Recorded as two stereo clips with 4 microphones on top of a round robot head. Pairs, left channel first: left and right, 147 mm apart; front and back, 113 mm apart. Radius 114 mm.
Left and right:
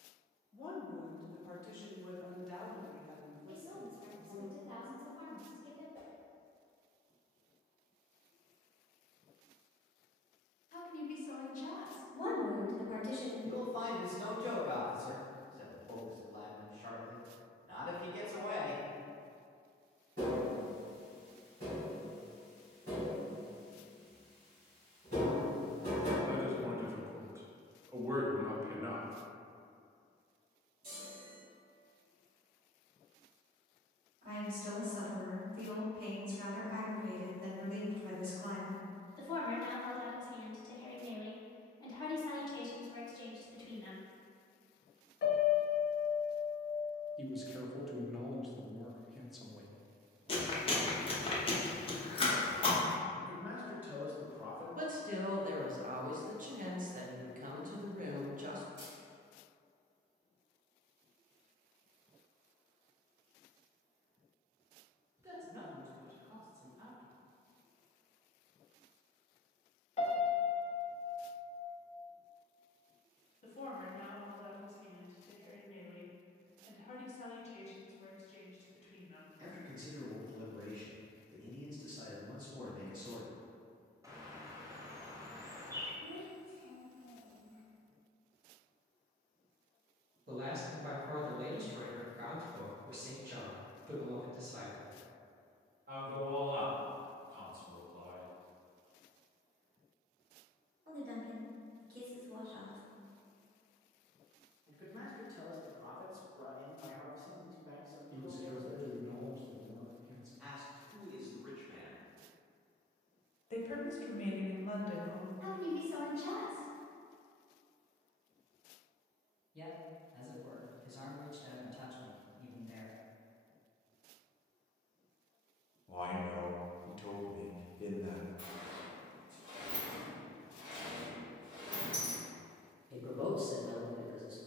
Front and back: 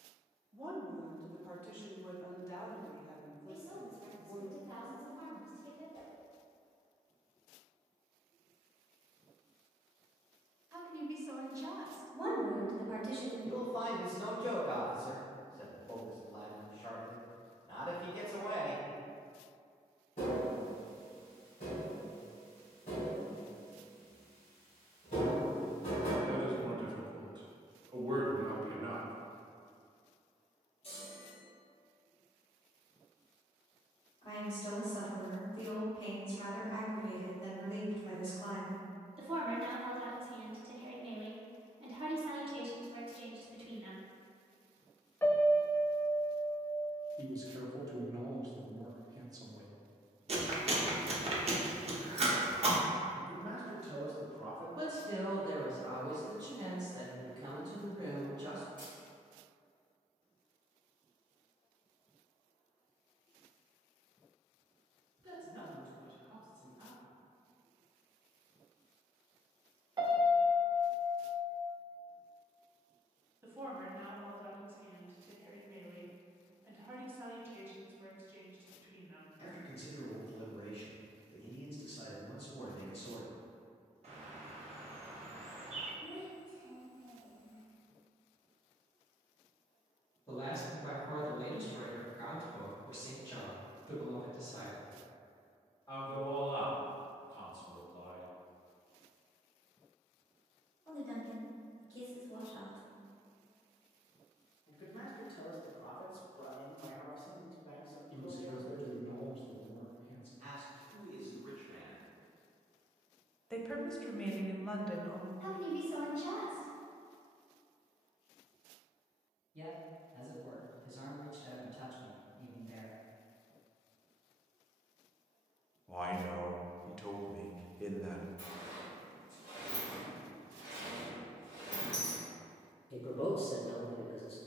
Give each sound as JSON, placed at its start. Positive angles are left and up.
{"t": 0.5, "sound": "a woman speaking", "azimuth_deg": 145, "distance_m": 1.2}
{"t": 3.5, "sound": "a woman speaking", "azimuth_deg": -130, "distance_m": 0.6}
{"t": 5.9, "sound": "a whoosh", "azimuth_deg": 15, "distance_m": 0.7}
{"t": 10.7, "sound": "a woman speaking", "azimuth_deg": 115, "distance_m": 0.7}
{"t": 12.1, "sound": "a woman speaking", "azimuth_deg": 100, "distance_m": 0.9}
{"t": 13.4, "sound": "a man speaking", "azimuth_deg": -55, "distance_m": 1.5}
{"t": 20.2, "sound": "tapping", "azimuth_deg": -45, "distance_m": 1.6}
{"t": 26.2, "sound": "a woman speaking", "azimuth_deg": -155, "distance_m": 0.7}
{"t": 30.8, "sound": "a chime", "azimuth_deg": -50, "distance_m": 1.3}
{"t": 34.2, "sound": "a woman speaking", "azimuth_deg": -55, "distance_m": 1.8}
{"t": 39.2, "sound": "a woman speaking", "azimuth_deg": 150, "distance_m": 1.2}
{"t": 45.2, "sound": "a piano", "azimuth_deg": 75, "distance_m": 0.5}
{"t": 47.2, "sound": "a man speaking", "azimuth_deg": 180, "distance_m": 0.7}
{"t": 50.3, "sound": "chewing", "azimuth_deg": 145, "distance_m": 0.7}
{"t": 53.1, "sound": "a man speaking", "azimuth_deg": -170, "distance_m": 1.2}
{"t": 54.8, "sound": "a woman speaking", "azimuth_deg": -125, "distance_m": 0.6}
{"t": 58.8, "sound": "a camera shutter", "azimuth_deg": -80, "distance_m": 1.1}
{"t": 65.2, "sound": "a woman speaking", "azimuth_deg": -155, "distance_m": 0.7}
{"t": 70.0, "sound": "a piano", "azimuth_deg": 135, "distance_m": 0.6}
{"t": 73.4, "sound": "a woman speaking", "azimuth_deg": 110, "distance_m": 0.9}
{"t": 79.4, "sound": "a man speaking", "azimuth_deg": -30, "distance_m": 1.5}
{"t": 84.0, "sound": "a bird", "azimuth_deg": -160, "distance_m": 0.7}
{"t": 86.0, "sound": "a child speaking", "azimuth_deg": -80, "distance_m": 0.8}
{"t": 90.3, "sound": "a man speaking", "azimuth_deg": -75, "distance_m": 1.4}
{"t": 95.9, "sound": "a man speaking", "azimuth_deg": -65, "distance_m": 1.2}
{"t": 100.8, "sound": "a woman speaking", "azimuth_deg": -70, "distance_m": 1.3}
{"t": 104.7, "sound": "a man speaking", "azimuth_deg": -30, "distance_m": 1.2}
{"t": 108.1, "sound": "a man speaking", "azimuth_deg": -25, "distance_m": 1.3}
{"t": 110.4, "sound": "a man speaking", "azimuth_deg": -175, "distance_m": 0.9}
{"t": 113.5, "sound": "a woman speaking", "azimuth_deg": 80, "distance_m": 0.7}
{"t": 115.4, "sound": "a woman speaking", "azimuth_deg": -15, "distance_m": 1.7}
{"t": 119.5, "sound": "a man speaking", "azimuth_deg": -170, "distance_m": 1.3}
{"t": 125.9, "sound": "a man speaking", "azimuth_deg": 80, "distance_m": 0.5}
{"t": 128.4, "sound": "a sliding door", "azimuth_deg": -25, "distance_m": 1.8}
{"t": 132.9, "sound": "a man speaking", "azimuth_deg": -10, "distance_m": 0.8}